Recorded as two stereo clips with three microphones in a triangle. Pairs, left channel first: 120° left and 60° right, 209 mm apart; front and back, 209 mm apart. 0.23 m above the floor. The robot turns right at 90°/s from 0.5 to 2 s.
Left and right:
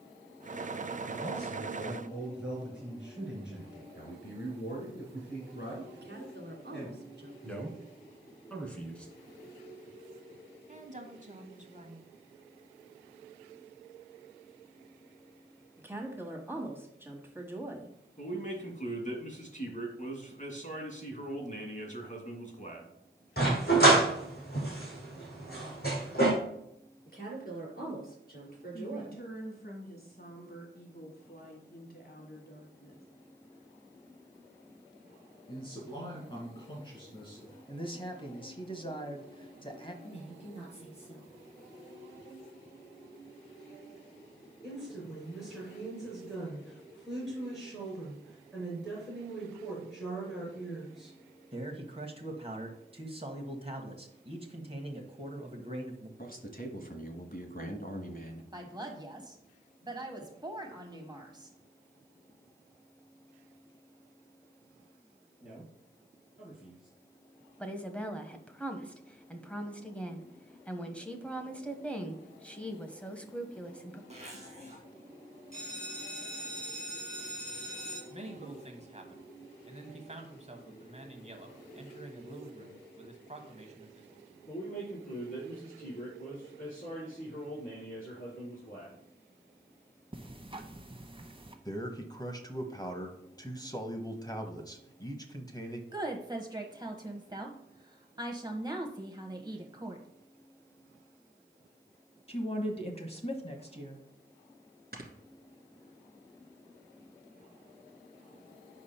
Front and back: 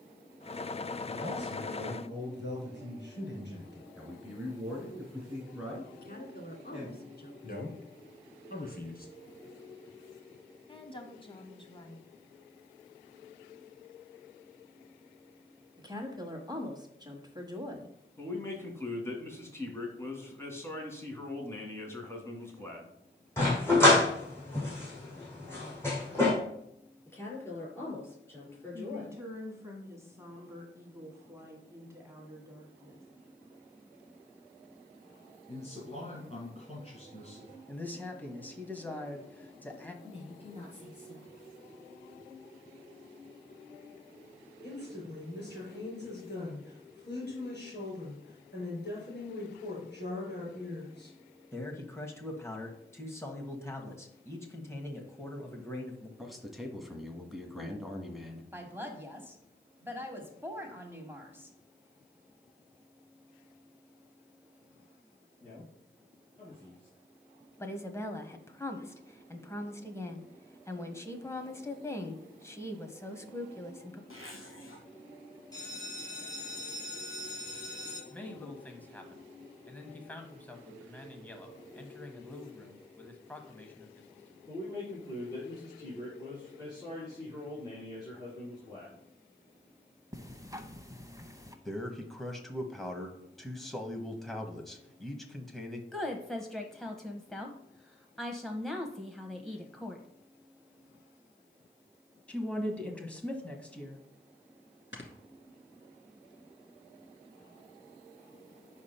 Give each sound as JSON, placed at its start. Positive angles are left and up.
{"t": 1.1, "sound": "a man speaking", "azimuth_deg": -60, "distance_m": 3.5}
{"t": 4.0, "sound": "a man speaking", "azimuth_deg": 95, "distance_m": 3.0}
{"t": 5.9, "sound": "a woman speaking", "azimuth_deg": -35, "distance_m": 2.5}
{"t": 7.4, "sound": "a man speaking", "azimuth_deg": 35, "distance_m": 2.5}
{"t": 10.7, "sound": "a woman speaking", "azimuth_deg": -45, "distance_m": 1.5}
{"t": 15.8, "sound": "a woman speaking", "azimuth_deg": -130, "distance_m": 1.6}
{"t": 18.2, "sound": "a man speaking", "azimuth_deg": 75, "distance_m": 2.5}
{"t": 23.4, "sound": "a dog barking", "azimuth_deg": 80, "distance_m": 5.0}
{"t": 27.1, "sound": "a woman speaking", "azimuth_deg": 80, "distance_m": 4.0}
{"t": 28.7, "sound": "a woman speaking", "azimuth_deg": 110, "distance_m": 1.4}
{"t": 35.5, "sound": "a man speaking", "azimuth_deg": 55, "distance_m": 2.5}
{"t": 37.7, "sound": "a man speaking", "azimuth_deg": 75, "distance_m": 1.2}
{"t": 40.0, "sound": "a woman speaking", "azimuth_deg": 60, "distance_m": 4.0}
{"t": 44.6, "sound": "a woman speaking", "azimuth_deg": 35, "distance_m": 4.0}
{"t": 51.5, "sound": "a man speaking", "azimuth_deg": -65, "distance_m": 1.3}
{"t": 56.2, "sound": "a man speaking", "azimuth_deg": 90, "distance_m": 1.4}
{"t": 58.5, "sound": "a woman speaking", "azimuth_deg": -110, "distance_m": 1.7}
{"t": 65.4, "sound": "a man speaking", "azimuth_deg": 55, "distance_m": 4.0}
{"t": 67.6, "sound": "a woman speaking", "azimuth_deg": 45, "distance_m": 0.9}
{"t": 74.1, "sound": "a zipper", "azimuth_deg": 0, "distance_m": 2.0}
{"t": 75.5, "sound": "a bell", "azimuth_deg": 70, "distance_m": 5.5}
{"t": 78.1, "sound": "a man speaking", "azimuth_deg": -75, "distance_m": 1.3}
{"t": 84.5, "sound": "a man speaking", "azimuth_deg": 70, "distance_m": 5.5}
{"t": 90.1, "sound": "ticking", "azimuth_deg": -110, "distance_m": 0.9}
{"t": 91.7, "sound": "a man speaking", "azimuth_deg": 85, "distance_m": 1.2}
{"t": 95.9, "sound": "a woman speaking", "azimuth_deg": -85, "distance_m": 1.0}
{"t": 102.3, "sound": "a woman speaking", "azimuth_deg": 80, "distance_m": 1.3}
{"t": 104.9, "sound": "snoring", "azimuth_deg": -20, "distance_m": 1.8}